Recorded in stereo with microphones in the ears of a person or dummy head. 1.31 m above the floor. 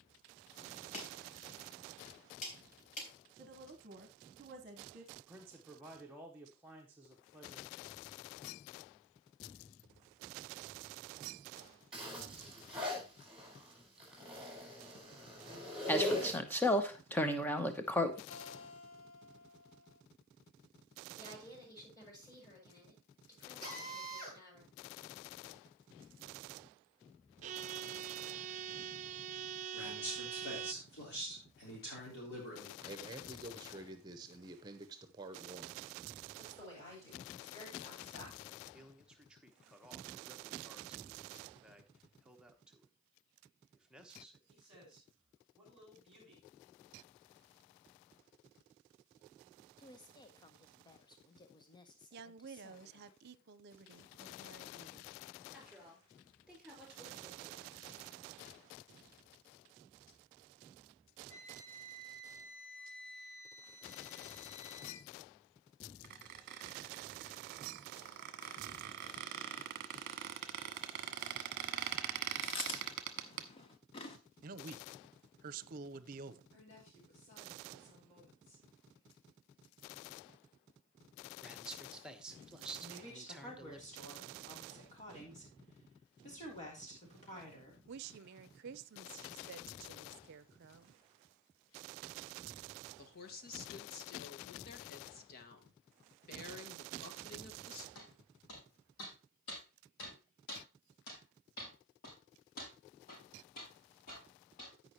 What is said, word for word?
to the little dwarf, who was a good prince and provided all the appliances of pleasure. As for the sun itself, turning around like a cartwheel. The idea that he should never see her again depressed him in an hour. Ransford's face flushed, and he turned deliberately. I've amply illustrated this in the appendix to part one. That's the way I do. Very non-stop. Feeling its retreat cut off, the replicant's bag held out to it. If necessary. He says, what a little beauty. To escape from his embarrassment, it was necessary. Young widows have equal liberty. After all, think how much work it is. In a week, her school would be over. Her nephew was silent for some moments. Ransford's face flushed. When they reached the hardware store opposite Cottings, Mister West, the proprietor, "Wish you Merry Christmas," he said to Jimmy Scarecrow. The horses stood still with their heads down, bearing the buffeting of the storm.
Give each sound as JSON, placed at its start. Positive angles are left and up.
{"t": 0.9, "sound": "chopping", "side_deg": 40, "distance_m": 4.0}
{"t": 3.4, "sound": "a woman speaking", "side_deg": -35, "distance_m": 1.2}
{"t": 5.2, "sound": "a man speaking", "side_deg": -5, "distance_m": 1.1}
{"t": 11.9, "sound": "a zipper", "side_deg": -5, "distance_m": 4.5}
{"t": 15.9, "sound": "a man speaking", "side_deg": 10, "distance_m": 1.0}
{"t": 18.3, "sound": "a guitar", "side_deg": 80, "distance_m": 1.8}
{"t": 21.2, "sound": "a woman speaking", "side_deg": 20, "distance_m": 7.5}
{"t": 23.6, "sound": "a drill", "side_deg": 25, "distance_m": 8.5}
{"t": 27.4, "sound": "a violin", "side_deg": -40, "distance_m": 0.6}
{"t": 29.7, "sound": "a man speaking", "side_deg": 55, "distance_m": 3.5}
{"t": 32.8, "sound": "a man speaking", "side_deg": -20, "distance_m": 0.9}
{"t": 36.4, "sound": "a woman speaking", "side_deg": 20, "distance_m": 7.5}
{"t": 38.7, "sound": "a man speaking", "side_deg": -5, "distance_m": 1.0}
{"t": 44.5, "sound": "a man speaking", "side_deg": 0, "distance_m": 5.5}
{"t": 49.8, "sound": "a woman speaking", "side_deg": 25, "distance_m": 0.8}
{"t": 52.1, "sound": "a woman speaking", "side_deg": -55, "distance_m": 0.8}
{"t": 55.5, "sound": "a woman speaking", "side_deg": 0, "distance_m": 5.0}
{"t": 61.3, "sound": "a flute", "side_deg": 40, "distance_m": 4.5}
{"t": 66.0, "sound": "a squeak", "side_deg": -50, "distance_m": 1.0}
{"t": 72.4, "sound": "chewing", "side_deg": 30, "distance_m": 1.0}
{"t": 74.4, "sound": "a man speaking", "side_deg": -45, "distance_m": 0.8}
{"t": 76.5, "sound": "a woman speaking", "side_deg": 45, "distance_m": 3.5}
{"t": 81.4, "sound": "a man speaking", "side_deg": -5, "distance_m": 1.1}
{"t": 82.8, "sound": "a woman speaking", "side_deg": 40, "distance_m": 3.5}
{"t": 87.9, "sound": "a woman speaking", "side_deg": -60, "distance_m": 0.6}
{"t": 93.0, "sound": "a woman speaking", "side_deg": 55, "distance_m": 1.7}
{"t": 98.0, "sound": "footsteps", "side_deg": 70, "distance_m": 4.0}